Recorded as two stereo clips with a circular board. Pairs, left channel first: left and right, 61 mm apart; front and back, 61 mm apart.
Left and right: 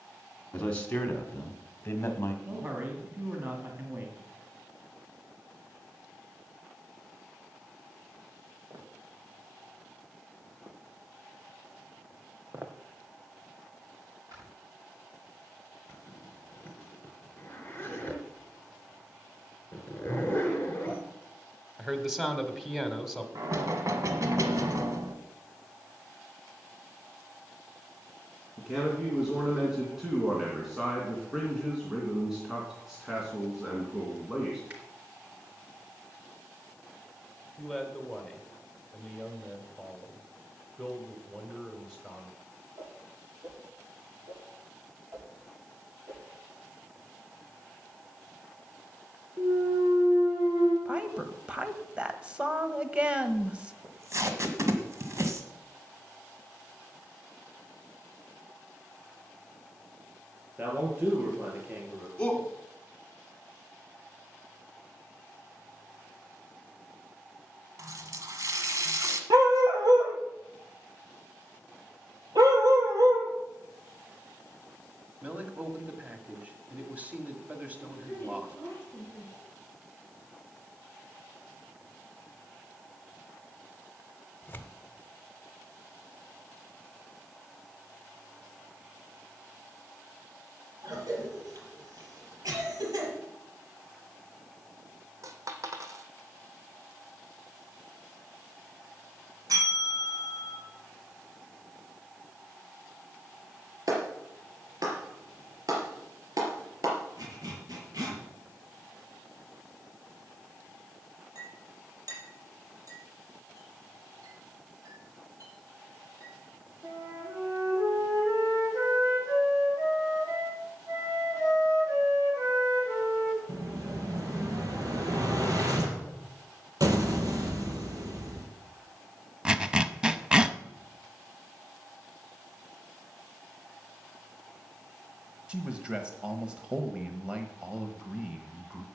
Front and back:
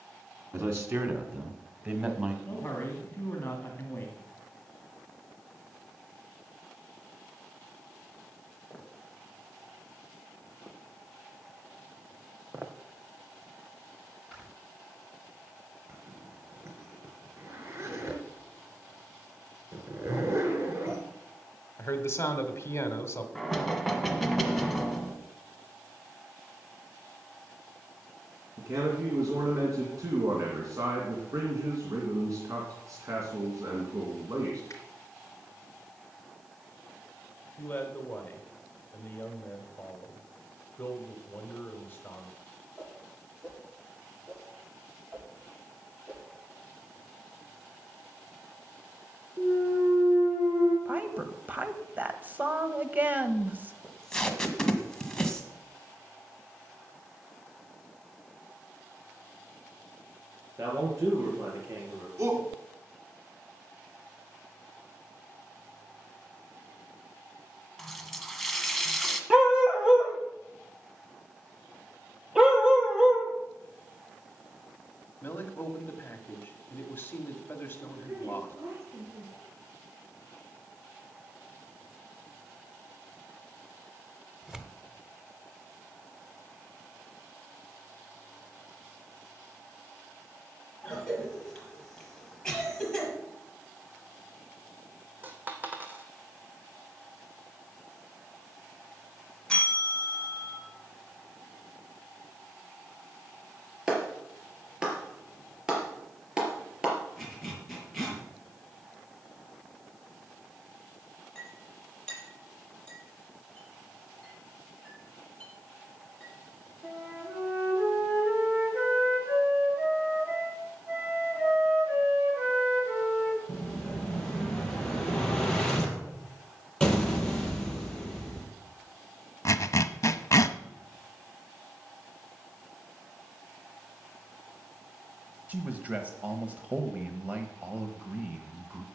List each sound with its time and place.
0.5 s a man speaking: 160° left, 2.5 m; by 2.4 s 120° left, 1.9 m
2.5 s a man speaking: 45° right, 2 m
8.7 s footsteps: 80° right, 4.5 m; by 12.8 s 140° right, 1.4 m
14.3 s snoring: 90° right, 8 m
15.9 s a zipper: 145° left, 5 m
21.8 s a man speaking: 5° right, 1.5 m
23.4 s knocking: 90° right, 1.6 m
28.6 s a man speaking: 170° right, 2.5 m
34.7 s a finger snap: 35° right, 3.5 m
37.6 s a man speaking: 5° right, 1.7 m
42.8 s a whoosh: 110° right, 7 m
49.4 s a clunk: 130° right, 3.5 m
50.9 s a woman speaking: 145° right, 1.3 m
53.8 s tape being pulled: 75° right, 1.7 m
60.6 s a man speaking: 150° right, 5 m
62.2 s a shout: 160° left, 2.5 m
67.8 s a running tap: 85° right, 1.5 m
69.3 s a dog barking: 100° right, 2.5 m
75.2 s a man speaking: 35° right, 1.9 m
77.8 s a woman speaking: 145° left, 5 m
84.4 s tearing paper: 110° left, 1.2 m
90.8 s a cough: 80° right, 6.5 m
95.2 s a dropped coin: 120° right, 1.4 m
99.5 s a bell: 75° right, 4.5 m
103.9 s a clap: 105° right, 4 m
107.2 s a zipper: 90° right, 6.5 m
111.3 s a clink: 80° right, 5.5 m
116.8 s a flute: 120° right, 5 m
123.5 s an explosion: 75° right, 3 m
129.4 s a zipper: 15° right, 0.6 m
135.5 s a man speaking: 145° right, 1.1 m